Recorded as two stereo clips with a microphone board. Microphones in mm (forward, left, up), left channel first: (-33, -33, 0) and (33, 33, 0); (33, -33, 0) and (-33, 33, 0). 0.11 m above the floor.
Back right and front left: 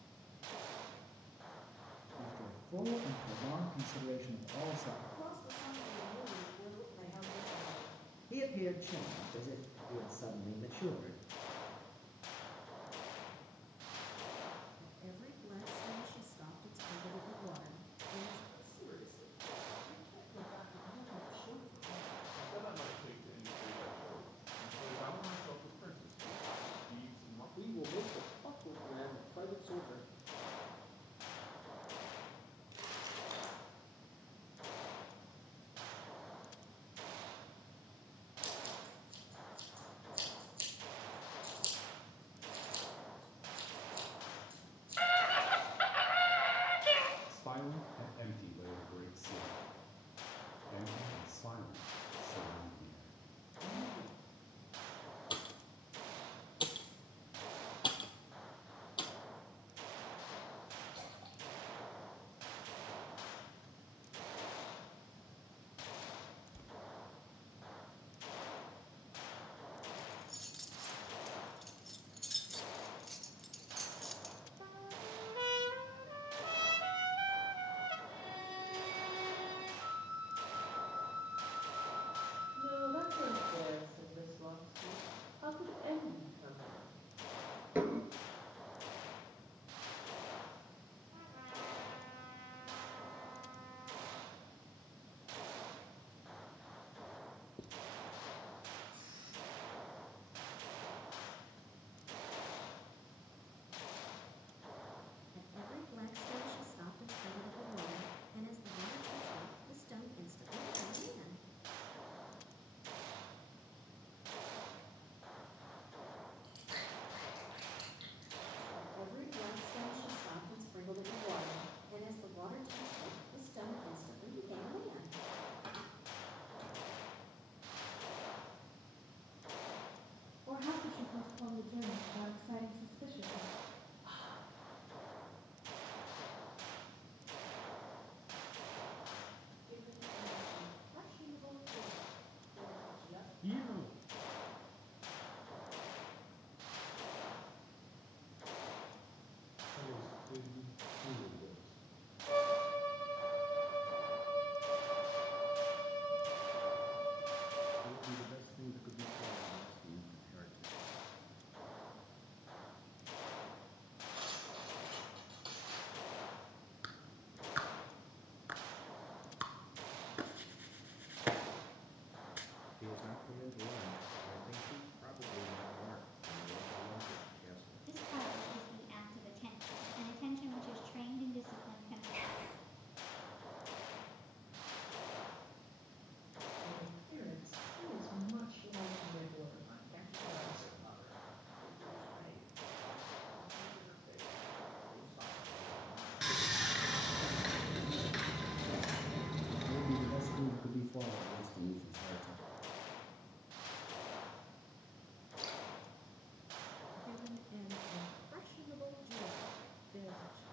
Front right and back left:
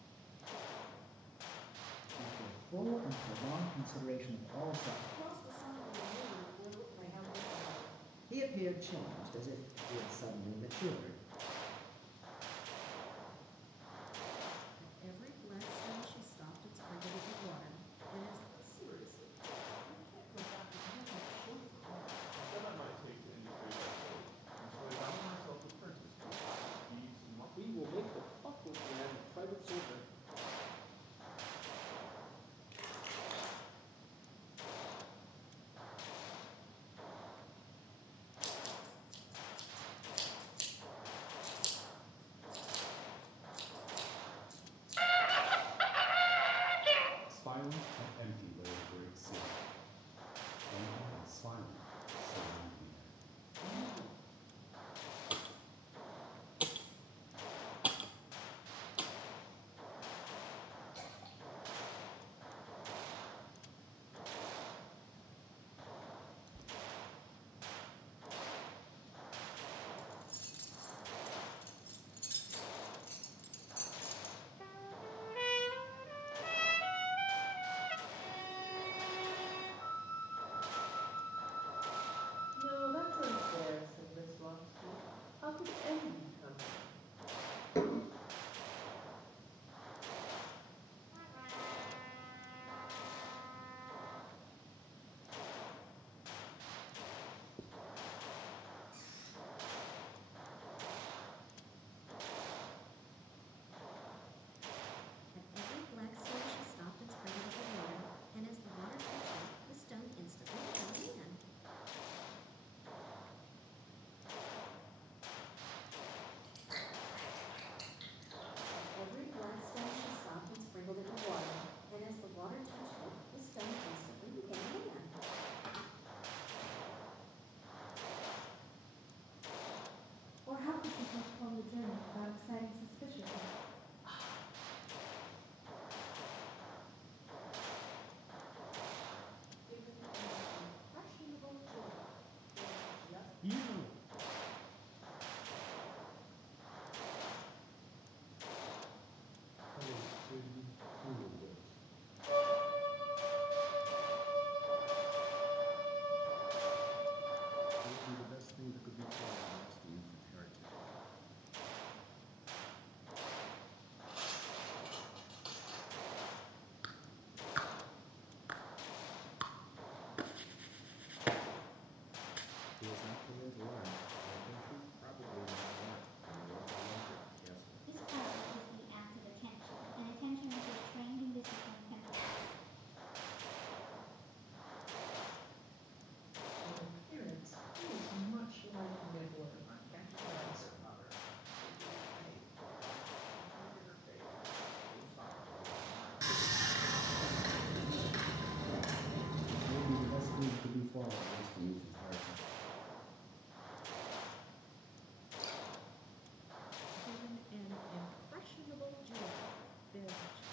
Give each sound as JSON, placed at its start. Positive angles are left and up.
{"t": 2.2, "sound": "a man speaking", "azimuth_deg": 25, "distance_m": 1.9}
{"t": 5.0, "sound": "a woman speaking", "azimuth_deg": 180, "distance_m": 2.5}
{"t": 6.9, "sound": "a woman speaking", "azimuth_deg": 180, "distance_m": 4.5}
{"t": 8.3, "sound": "a man speaking", "azimuth_deg": 175, "distance_m": 2.0}
{"t": 14.8, "sound": "a woman speaking", "azimuth_deg": 60, "distance_m": 1.9}
{"t": 18.5, "sound": "a woman speaking", "azimuth_deg": -110, "distance_m": 2.5}
{"t": 22.4, "sound": "a man speaking", "azimuth_deg": 170, "distance_m": 3.5}
{"t": 27.6, "sound": "a man speaking", "azimuth_deg": -130, "distance_m": 2.5}
{"t": 32.7, "sound": "crushing", "azimuth_deg": 20, "distance_m": 3.0}
{"t": 38.4, "sound": "scissors", "azimuth_deg": 55, "distance_m": 3.0}
{"t": 45.0, "sound": "a scream", "azimuth_deg": -110, "distance_m": 1.1}
{"t": 47.3, "sound": "a man speaking", "azimuth_deg": 175, "distance_m": 2.0}
{"t": 53.6, "sound": "a man speaking", "azimuth_deg": 85, "distance_m": 2.5}
{"t": 55.3, "sound": "a pop", "azimuth_deg": -150, "distance_m": 0.9}
{"t": 60.9, "sound": "a splash", "azimuth_deg": 30, "distance_m": 5.5}
{"t": 66.5, "sound": "tearing paper", "azimuth_deg": 160, "distance_m": 0.7}
{"t": 70.0, "sound": "keys jangling", "azimuth_deg": -50, "distance_m": 0.9}
{"t": 74.6, "sound": "a trumpet", "azimuth_deg": 30, "distance_m": 0.8}
{"t": 78.1, "sound": "a violin", "azimuth_deg": 75, "distance_m": 4.5}
{"t": 79.8, "sound": "a flute", "azimuth_deg": -20, "distance_m": 0.8}
{"t": 82.5, "sound": "a woman speaking", "azimuth_deg": 65, "distance_m": 5.5}
{"t": 87.8, "sound": "dishes clattering", "azimuth_deg": -10, "distance_m": 1.0}
{"t": 91.1, "sound": "a trumpet", "azimuth_deg": 65, "distance_m": 5.0}
{"t": 97.6, "sound": "writing", "azimuth_deg": -115, "distance_m": 0.8}
{"t": 98.9, "sound": "a squeak", "azimuth_deg": 70, "distance_m": 3.5}
{"t": 105.3, "sound": "a woman speaking", "azimuth_deg": 60, "distance_m": 1.5}
{"t": 110.7, "sound": "a camera shutter", "azimuth_deg": -155, "distance_m": 1.1}
{"t": 116.4, "sound": "chewing", "azimuth_deg": 40, "distance_m": 4.5}
{"t": 118.7, "sound": "a woman speaking", "azimuth_deg": 65, "distance_m": 6.0}
{"t": 125.6, "sound": "a cupboard door", "azimuth_deg": 50, "distance_m": 2.0}
{"t": 130.5, "sound": "a woman speaking", "azimuth_deg": 20, "distance_m": 4.5}
{"t": 134.0, "sound": "whispering", "azimuth_deg": 40, "distance_m": 4.5}
{"t": 139.6, "sound": "a woman speaking", "azimuth_deg": 40, "distance_m": 4.5}
{"t": 143.4, "sound": "a man speaking", "azimuth_deg": 75, "distance_m": 1.1}
{"t": 149.8, "sound": "a man speaking", "azimuth_deg": -170, "distance_m": 3.5}
{"t": 152.3, "sound": "a violin", "azimuth_deg": 180, "distance_m": 4.5}
{"t": 157.8, "sound": "a man speaking", "azimuth_deg": -120, "distance_m": 1.1}
{"t": 164.1, "sound": "cutlery clinking", "azimuth_deg": 55, "distance_m": 1.9}
{"t": 166.8, "sound": "a clap", "azimuth_deg": 85, "distance_m": 0.9}
{"t": 172.8, "sound": "a man speaking", "azimuth_deg": -75, "distance_m": 1.4}
{"t": 177.9, "sound": "a woman speaking", "azimuth_deg": 140, "distance_m": 3.0}
{"t": 182.1, "sound": "whispering", "azimuth_deg": -15, "distance_m": 2.0}
{"t": 186.6, "sound": "a woman speaking", "azimuth_deg": 35, "distance_m": 5.0}
{"t": 189.7, "sound": "a man speaking", "azimuth_deg": 65, "distance_m": 6.0}
{"t": 196.2, "sound": "sawing", "azimuth_deg": 130, "distance_m": 1.6}
{"t": 199.7, "sound": "a man speaking", "azimuth_deg": 170, "distance_m": 2.5}
{"t": 205.4, "sound": "dripping", "azimuth_deg": 10, "distance_m": 1.4}
{"t": 207.0, "sound": "a woman speaking", "azimuth_deg": 25, "distance_m": 1.2}